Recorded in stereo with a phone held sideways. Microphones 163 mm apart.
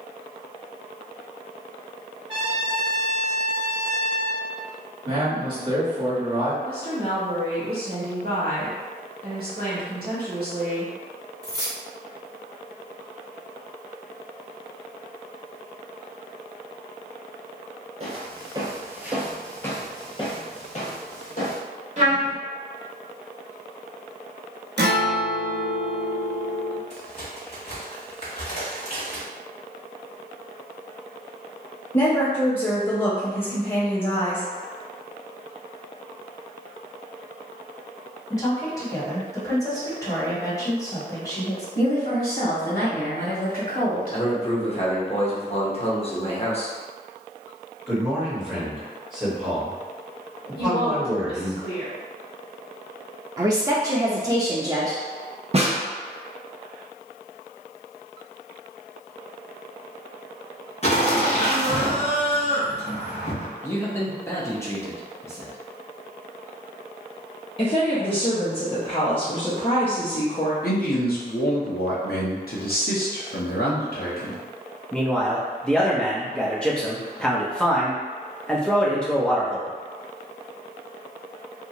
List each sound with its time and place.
2.3 s a trumpet: 30° right (ahead or behind), 1.3 m
5.0 s a man speaking: 30° right (ahead or behind), 1.3 m
6.6 s a woman speaking: 55° right (ahead or behind), 1.0 m
11.4 s keys jangling: 20° right (ahead or behind), 0.9 m
18.0 s footsteps: 40° right (ahead or behind), 1.1 m; by 21.6 s 55° left (ahead or behind), 1.5 m
22.0 s a trumpet: 45° right (ahead or behind), 1.1 m
24.8 s a guitar: 80° right, 0.5 m
26.9 s a crack: 40° left (ahead or behind), 1.4 m
31.9 s a woman speaking: 30° left (ahead or behind), 0.8 m
38.3 s a woman speaking: 20° left (ahead or behind), 1.4 m
41.8 s a woman speaking: 50° left (ahead or behind), 1.9 m
44.1 s a man speaking: 35° left (ahead or behind), 0.8 m
47.9 s a man speaking: centre (ahead or behind), 1.4 m
50.6 s a woman speaking: 75° left (ahead or behind), 1.3 m
53.4 s a woman speaking: 20° right (ahead or behind), 0.5 m
55.5 s a snare drum: 40° right (ahead or behind), 0.6 m
60.8 s laughter: 40° left (ahead or behind), 1.2 m
63.6 s a man speaking: 15° left (ahead or behind), 0.8 m
67.6 s a woman speaking: 30° left (ahead or behind), 0.7 m
70.6 s a man speaking: 60° left (ahead or behind), 0.7 m
74.9 s a man speaking: 5° left (ahead or behind), 0.8 m